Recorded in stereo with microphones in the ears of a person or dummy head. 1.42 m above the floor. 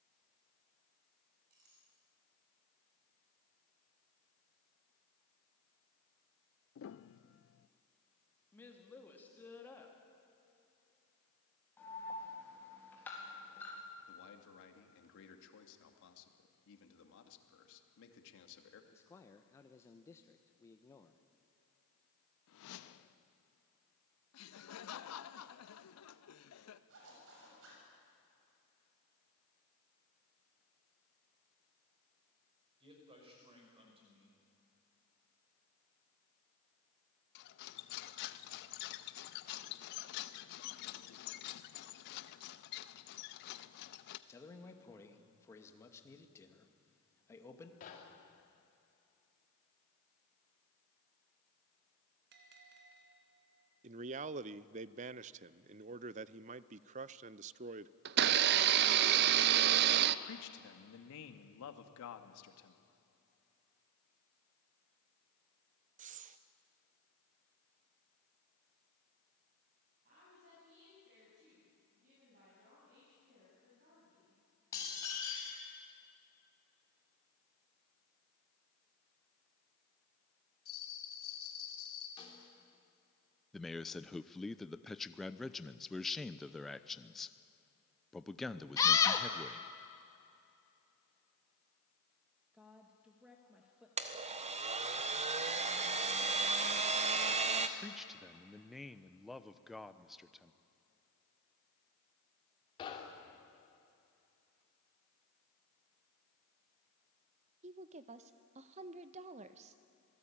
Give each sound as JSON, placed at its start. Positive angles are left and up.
{"t": 1.5, "sound": "a clink", "side_deg": -50, "distance_m": 7.0}
{"t": 6.8, "sound": "a piano", "side_deg": 65, "distance_m": 0.6}
{"t": 8.5, "sound": "a woman speaking", "side_deg": 10, "distance_m": 2.0}
{"t": 11.8, "sound": "an alarm", "side_deg": 10, "distance_m": 4.0}
{"t": 14.1, "sound": "a man speaking", "side_deg": 70, "distance_m": 2.5}
{"t": 18.9, "sound": "a man speaking", "side_deg": 15, "distance_m": 0.9}
{"t": 22.5, "sound": "a whoosh", "side_deg": 65, "distance_m": 1.1}
{"t": 24.3, "sound": "laughter", "side_deg": 85, "distance_m": 1.4}
{"t": 26.9, "sound": "a zipper", "side_deg": -70, "distance_m": 7.0}
{"t": 32.8, "sound": "a man speaking", "side_deg": -25, "distance_m": 5.5}
{"t": 37.4, "sound": "cutlery clinking", "side_deg": 55, "distance_m": 0.9}
{"t": 44.3, "sound": "a man speaking", "side_deg": 15, "distance_m": 2.0}
{"t": 47.8, "sound": "knocking", "side_deg": 45, "distance_m": 3.0}
{"t": 52.3, "sound": "a bell", "side_deg": -55, "distance_m": 2.5}
{"t": 53.8, "sound": "a man speaking", "side_deg": -35, "distance_m": 0.5}
{"t": 58.0, "sound": "a blender", "side_deg": -55, "distance_m": 0.8}
{"t": 60.2, "sound": "a man speaking", "side_deg": 75, "distance_m": 1.9}
{"t": 66.0, "sound": "breathing", "side_deg": -40, "distance_m": 0.7}
{"t": 70.0, "sound": "a woman speaking", "side_deg": -45, "distance_m": 9.0}
{"t": 74.7, "sound": "dishes clattering", "side_deg": 20, "distance_m": 6.0}
{"t": 80.7, "sound": "a bell", "side_deg": 55, "distance_m": 2.0}
{"t": 82.2, "sound": "a snare drum", "side_deg": 30, "distance_m": 4.0}
{"t": 83.5, "sound": "a man speaking", "side_deg": 0, "distance_m": 0.6}
{"t": 88.8, "sound": "a scream", "side_deg": 20, "distance_m": 1.8}
{"t": 92.5, "sound": "a woman speaking", "side_deg": -5, "distance_m": 1.9}
{"t": 94.0, "sound": "a blender", "side_deg": -35, "distance_m": 1.1}
{"t": 97.8, "sound": "a man speaking", "side_deg": 0, "distance_m": 0.8}
{"t": 102.8, "sound": "knocking", "side_deg": 30, "distance_m": 2.5}
{"t": 107.6, "sound": "a woman speaking", "side_deg": -35, "distance_m": 1.0}